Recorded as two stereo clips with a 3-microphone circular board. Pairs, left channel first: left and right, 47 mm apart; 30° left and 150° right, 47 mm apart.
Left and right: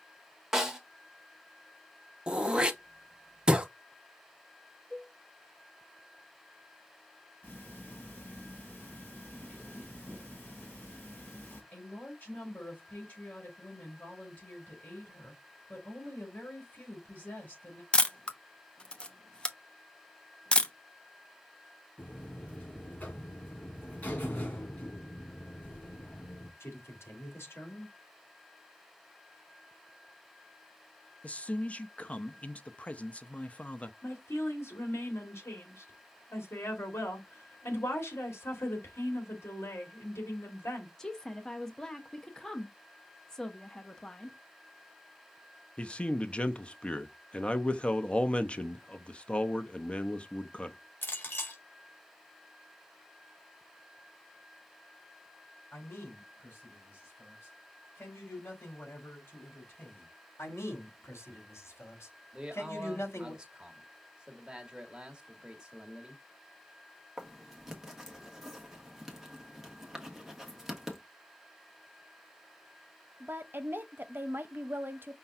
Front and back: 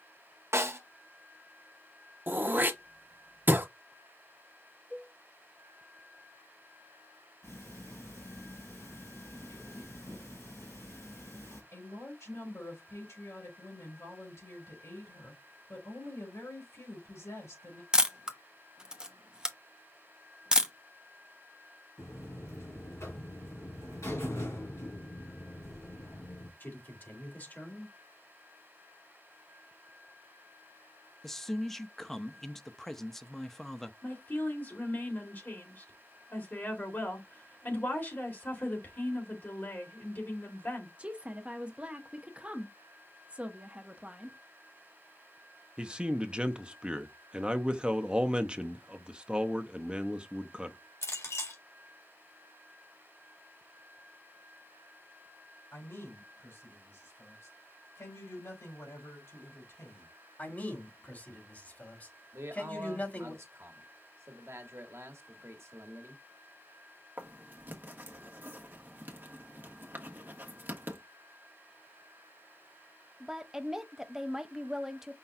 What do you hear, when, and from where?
0.5 s a snare drum: 170° right, 1.1 m
2.3 s throat clearing: 150° right, 0.8 m
4.9 s a cowbell: 65° left, 2 m
7.4 s ticking: 35° left, 3 m
11.7 s a woman speaking: 40° left, 4 m
17.9 s a camera shutter: 150° left, 0.7 m
22.0 s a buzzer: 40° left, 3 m
26.6 s a man speaking: 75° left, 2 m
31.2 s a man speaking: 110° left, 0.5 m
34.0 s a woman speaking: 75° left, 2 m
41.0 s a woman speaking: 160° left, 0.9 m
45.8 s a man speaking: 150° left, 0.7 m
51.0 s a clink: 45° left, 1.9 m
55.7 s a man speaking: 50° left, 3 m
60.4 s a man speaking: 80° left, 2.0 m
62.3 s a man speaking: 160° right, 1.4 m
67.2 s writing: 165° right, 1.2 m
73.2 s a woman speaking: 70° right, 0.7 m